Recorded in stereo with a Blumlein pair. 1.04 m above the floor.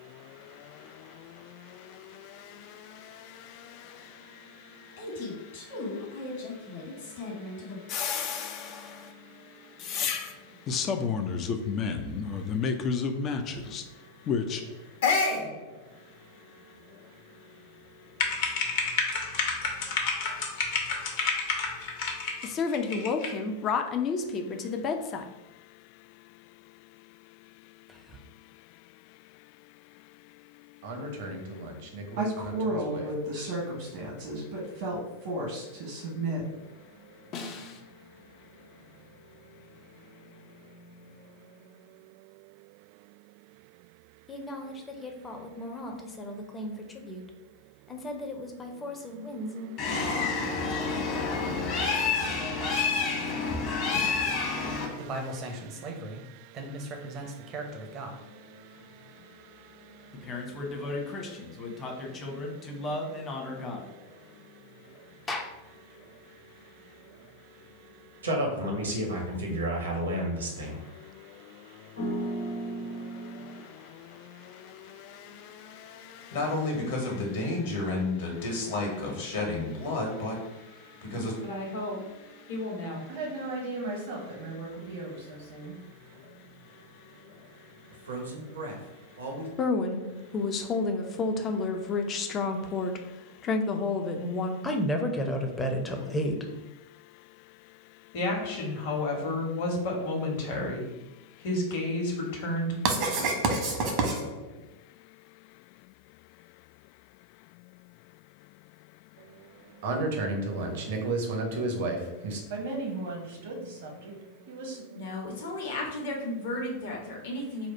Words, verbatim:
The suborders of men are the makers of matches, which... Hey! The servant who woke him brought a newspaper to the bedside. On returning to lunch, Nicholas I quarreled with the circumstances, but felt forced to submit. He acknowledged that he had fought with Moralt to settle the claim for tribute, and said that it was by force of winds and... If the Bible sanctions slavery, then it misrepresents the character of God. The parents were devoted Christians who had taught their children to love and honor God. Shut up and let me see if I can figure out how to land this thing. Not only because of the danger and the dislike of shedding blood, but because of... But I hope he will now. I had no idea myself that my work would be over so soon. Frozen breath. Always... Berwin, who was holding a full tumbler of rich, strong port, drank the whole of it in one... I never get out of bed until eight. The action, however, was but momentary. His gaze returned... On returning to lunch, Nicholas went up to his wife, who... By many who understood the subject, he was... No, it's only after they're converted that they're anything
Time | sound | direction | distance
5.0 | a woman speaking | 55° left | 1.6 m
7.9 | a whoosh | 35° left | 0.5 m
10.7 | a man speaking | 30° left | 0.5 m
15.0 | a shout | 60° left | 1.2 m
18.2 | typing on a keyboard | 55° left | 1.1 m
22.4 | a woman speaking | 30° left | 0.6 m
27.9 | whispering | 5° right | 0.6 m
30.8 | a man speaking | 50° right | 0.9 m
32.2 | a woman speaking | 55° right | 1.1 m
37.3 | a snare drum | 35° left | 0.6 m
44.3 | a woman speaking | 15° left | 0.7 m
49.8 | a bird | 35° left | 1.1 m
55.0 | a man speaking | 35° right | 0.8 m
60.1 | a man speaking | 25° left | 1.0 m
65.3 | a gunshot | 15° left | 0.6 m
68.2 | a man speaking | 70° right | 1.2 m
72.0 | a piano | 65° left | 1.3 m
76.3 | a man speaking | 60° left | 1.5 m
81.4 | a woman speaking | 65° left | 1.3 m
83.1 | a woman speaking | 55° right | 1.0 m
87.9 | a man speaking | 65° right | 1.0 m
89.6 | a woman speaking | 25° left | 0.6 m
94.6 | a woman speaking | 10° left | 0.7 m
98.1 | a woman speaking | 55° left | 1.4 m
102.8 | writing | 45° right | 1.0 m
109.8 | a man speaking | 55° right | 0.9 m
112.5 | a woman speaking | 55° right | 1.1 m
115.0 | a woman speaking | 60° left | 1.2 m